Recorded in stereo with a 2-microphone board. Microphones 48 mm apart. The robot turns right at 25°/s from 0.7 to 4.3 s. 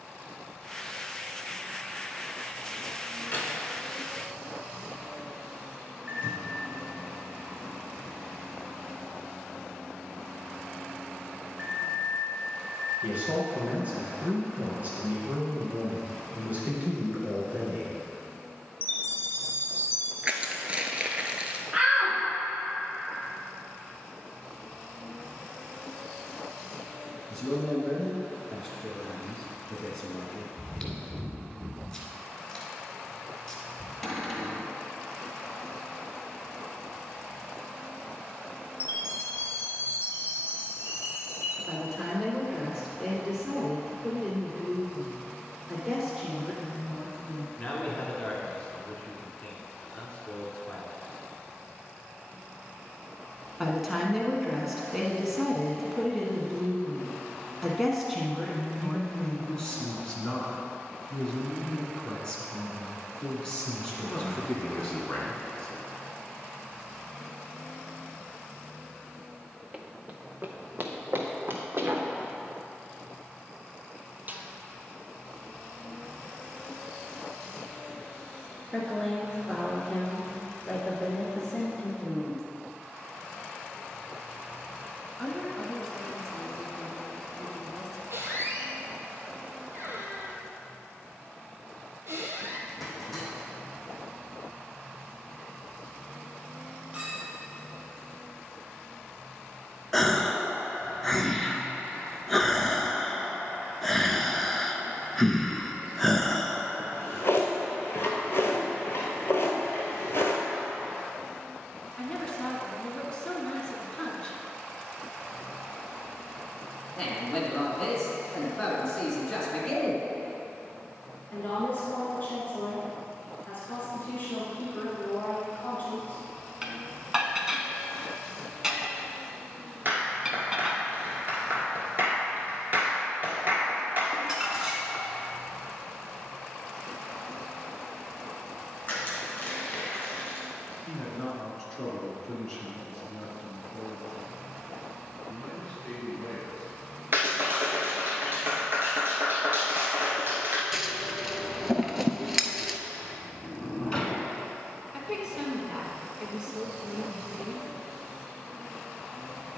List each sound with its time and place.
3.3 s keys jangling: 35° left (ahead or behind), 1.2 m; by 3.6 s 40° left (ahead or behind), 1.2 m
6.1 s a microwave: 40° right (ahead or behind), 1.9 m
13.0 s a man speaking: 35° right (ahead or behind), 2 m
18.8 s a chime: 60° left (ahead or behind), 0.7 m
20.2 s crushing: 30° right (ahead or behind), 0.7 m
21.7 s a shout: 20° right (ahead or behind), 1.6 m
27.3 s a man speaking: 10° left (ahead or behind), 1.1 m
30.6 s chewing: 15° left (ahead or behind), 2.0 m
34.0 s a cupboard door: 5° left (ahead or behind), 1.9 m
38.8 s a chime: 60° left (ahead or behind), 0.9 m
41.7 s a woman speaking: 5° right (ahead or behind), 1.9 m
47.6 s a man speaking: 30° left (ahead or behind), 1.5 m
53.6 s a woman speaking: 5° right (ahead or behind), 1.1 m
58.8 s a man speaking: 15° left (ahead or behind), 1.8 m
64.0 s a man speaking: 20° left (ahead or behind), 1.2 m
69.7 s running footsteps: 20° right (ahead or behind), 0.7 m; by 72.1 s 60° right (ahead or behind), 1.8 m
74.3 s a snare drum: 40° right (ahead or behind), 0.7 m
78.7 s a woman speaking: 5° left (ahead or behind), 1.6 m
85.2 s a woman speaking: 10° left (ahead or behind), 1.1 m
88.1 s a squeak: 60° right (ahead or behind), 0.8 m
92.7 s a zipper: 5° left (ahead or behind), 2.5 m
96.9 s a clink: 25° right (ahead or behind), 2.5 m
99.9 s a gasp: 5° left (ahead or behind), 0.5 m
106.8 s a drawer: 55° left (ahead or behind), 1.2 m
112.0 s a woman speaking: 20° left (ahead or behind), 1.2 m
117.0 s a man speaking: 15° left (ahead or behind), 1.9 m
121.3 s a woman speaking: 40° left (ahead or behind), 1.6 m
126.6 s dishes clattering: 15° right (ahead or behind), 0.7 m
129.8 s a clap: 45° right (ahead or behind), 2.0 m
134.1 s crumpling: 15° right (ahead or behind), 1.1 m
138.9 s crushing: 35° left (ahead or behind), 2 m
140.8 s a man speaking: 15° left (ahead or behind), 2.0 m
145.3 s a man speaking: 25° left (ahead or behind), 2.5 m
147.1 s a clap: 50° right (ahead or behind), 1.6 m
150.7 s scissors: 5° right (ahead or behind), 0.5 m
153.0 s a sliding door: 20° left (ahead or behind), 1.0 m
154.9 s a woman speaking: 15° right (ahead or behind), 1.1 m